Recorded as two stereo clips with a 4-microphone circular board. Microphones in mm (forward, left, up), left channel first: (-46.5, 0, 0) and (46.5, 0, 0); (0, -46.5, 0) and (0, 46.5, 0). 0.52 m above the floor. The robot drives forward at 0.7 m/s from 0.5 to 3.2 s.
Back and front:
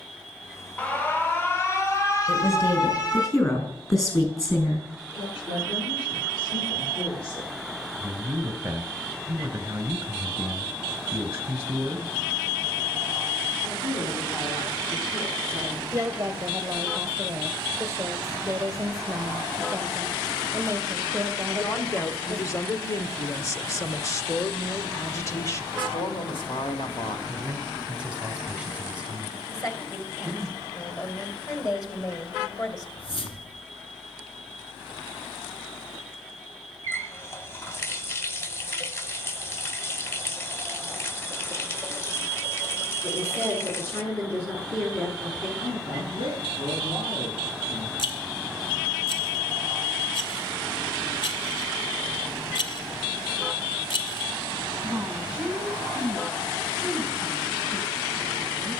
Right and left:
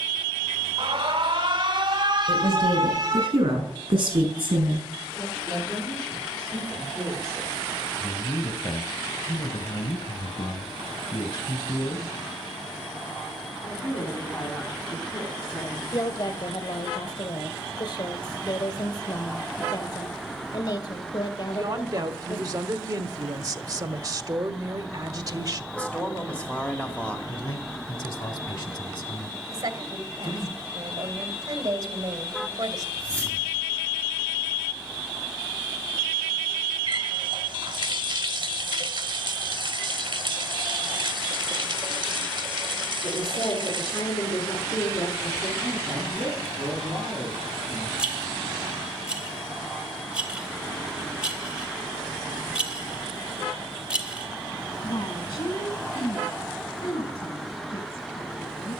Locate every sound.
0.8 s an alarm: 105° left, 2.5 m; by 3.3 s 135° left, 3 m
2.3 s a woman speaking: 120° left, 5.5 m; by 4.9 s 125° left, 6 m
5.1 s a woman speaking: 175° left, 10 m
8.0 s a man speaking: 65° right, 3 m
13.6 s a woman speaking: 120° right, 5.5 m
15.9 s a woman speaking: 60° right, 3 m
21.5 s a woman speaking: 130° left, 1.2 m
25.8 s a man speaking: 165° right, 2.5 m
27.3 s a man speaking: 70° right, 2.5 m
29.5 s a woman speaking: 140° left, 2.5 m
33.0 s a whoosh: 165° right, 3 m
36.8 s a running tap: 120° left, 0.9 m
43.0 s a woman speaking: 115° right, 6.5 m
45.6 s a man speaking: 165° right, 8 m
48.0 s a rattle: 170° left, 2.5 m
54.8 s a woman speaking: 80° right, 5.5 m